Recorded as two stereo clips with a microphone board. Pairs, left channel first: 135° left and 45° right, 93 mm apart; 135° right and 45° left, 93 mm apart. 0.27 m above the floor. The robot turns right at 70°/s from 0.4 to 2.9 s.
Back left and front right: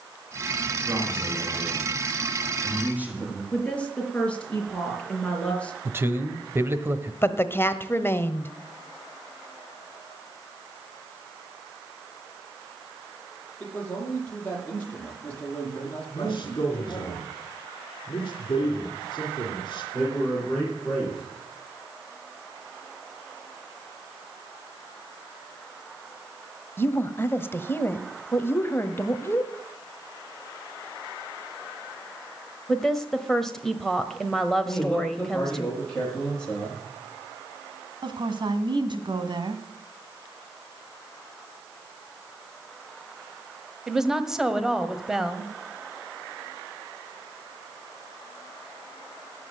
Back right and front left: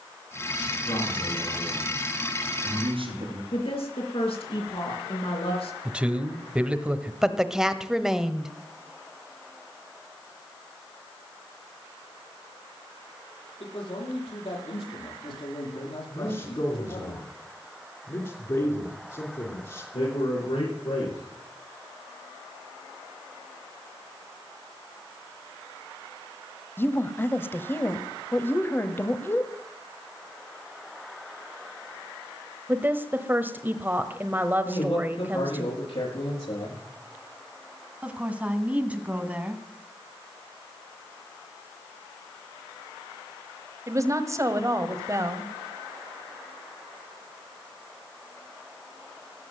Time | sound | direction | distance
0.9 | a man speaking | 115° right | 5 m
3.5 | a woman speaking | 150° right | 5 m
5.8 | a man speaking | 20° right | 1.1 m
7.2 | a woman speaking | 120° left | 1.0 m
13.6 | a man speaking | 150° right | 7.5 m
16.1 | a man speaking | straight behind | 3 m
19.9 | a man speaking | 135° right | 7.5 m
26.8 | a woman speaking | 175° left | 1.1 m
32.7 | a woman speaking | 55° left | 1.1 m
34.6 | a man speaking | 145° right | 8.5 m
38.0 | a woman speaking | 30° right | 1.8 m
43.9 | a woman speaking | 35° left | 1.4 m